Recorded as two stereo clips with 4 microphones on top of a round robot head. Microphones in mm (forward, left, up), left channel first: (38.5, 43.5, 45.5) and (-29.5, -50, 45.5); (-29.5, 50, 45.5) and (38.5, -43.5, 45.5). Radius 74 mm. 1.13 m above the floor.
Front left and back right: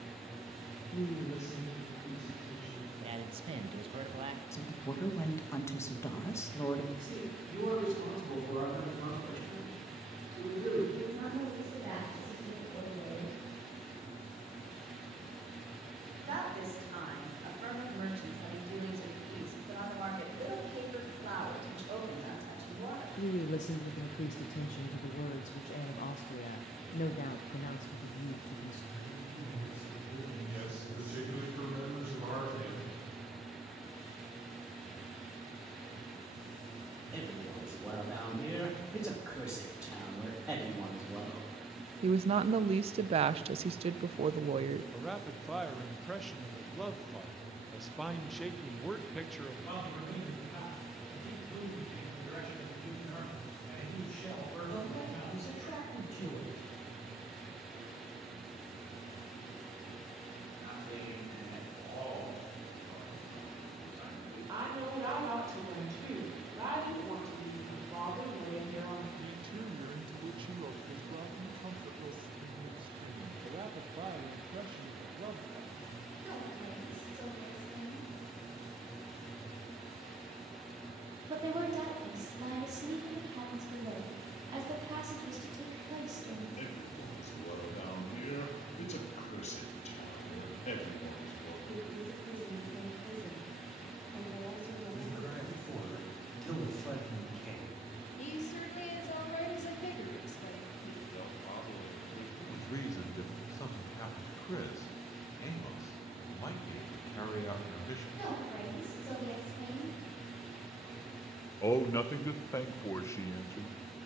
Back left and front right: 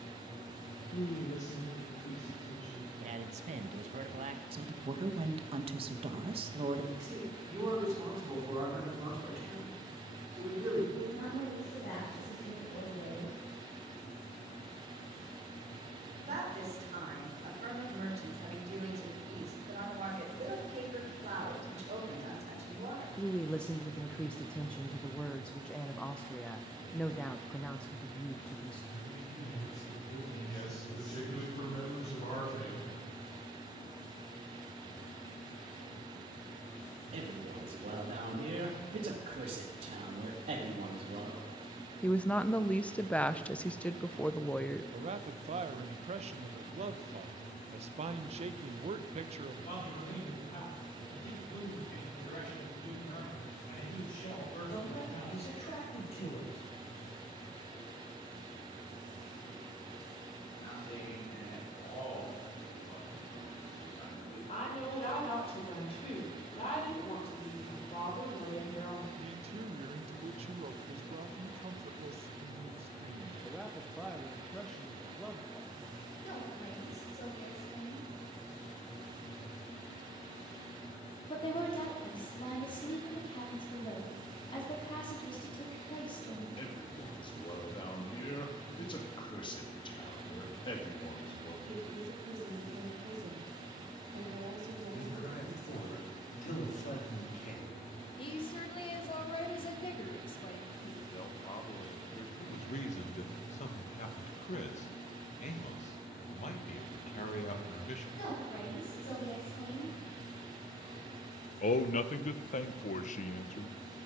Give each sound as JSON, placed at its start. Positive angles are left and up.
{"t": 0.9, "sound": "a woman speaking", "azimuth_deg": 95, "distance_m": 0.9}
{"t": 3.0, "sound": "a man speaking", "azimuth_deg": -85, "distance_m": 1.0}
{"t": 4.5, "sound": "a woman speaking", "azimuth_deg": -15, "distance_m": 1.1}
{"t": 7.0, "sound": "a man speaking", "azimuth_deg": -135, "distance_m": 6.5}
{"t": 10.9, "sound": "a woman speaking", "azimuth_deg": 145, "distance_m": 6.5}
{"t": 16.2, "sound": "a woman speaking", "azimuth_deg": -90, "distance_m": 3.5}
{"t": 23.2, "sound": "a woman speaking", "azimuth_deg": 45, "distance_m": 0.5}
{"t": 28.9, "sound": "a man speaking", "azimuth_deg": 155, "distance_m": 7.5}
{"t": 30.4, "sound": "a man speaking", "azimuth_deg": 155, "distance_m": 6.0}
{"t": 37.1, "sound": "a man speaking", "azimuth_deg": -45, "distance_m": 1.8}
{"t": 42.0, "sound": "a woman speaking", "azimuth_deg": -155, "distance_m": 0.5}
{"t": 44.9, "sound": "a man speaking", "azimuth_deg": -35, "distance_m": 0.9}
{"t": 49.6, "sound": "a man speaking", "azimuth_deg": 140, "distance_m": 7.0}
{"t": 54.7, "sound": "a man speaking", "azimuth_deg": 90, "distance_m": 7.0}
{"t": 60.6, "sound": "a man speaking", "azimuth_deg": 170, "distance_m": 5.5}
{"t": 64.5, "sound": "a woman speaking", "azimuth_deg": 170, "distance_m": 4.0}
{"t": 69.2, "sound": "a man speaking", "azimuth_deg": -85, "distance_m": 1.1}
{"t": 73.4, "sound": "a man speaking", "azimuth_deg": -150, "distance_m": 0.8}
{"t": 76.2, "sound": "a woman speaking", "azimuth_deg": 155, "distance_m": 5.0}
{"t": 81.3, "sound": "a woman speaking", "azimuth_deg": 175, "distance_m": 3.0}
{"t": 86.6, "sound": "a man speaking", "azimuth_deg": 80, "distance_m": 2.0}
{"t": 91.7, "sound": "a woman speaking", "azimuth_deg": -50, "distance_m": 2.0}
{"t": 95.0, "sound": "a man speaking", "azimuth_deg": 140, "distance_m": 2.5}
{"t": 98.2, "sound": "a woman speaking", "azimuth_deg": 80, "distance_m": 1.4}
{"t": 101.1, "sound": "a man speaking", "azimuth_deg": 80, "distance_m": 1.4}
{"t": 102.4, "sound": "a man speaking", "azimuth_deg": 115, "distance_m": 1.5}
{"t": 108.2, "sound": "a woman speaking", "azimuth_deg": 130, "distance_m": 7.0}
{"t": 111.6, "sound": "a man speaking", "azimuth_deg": 120, "distance_m": 0.7}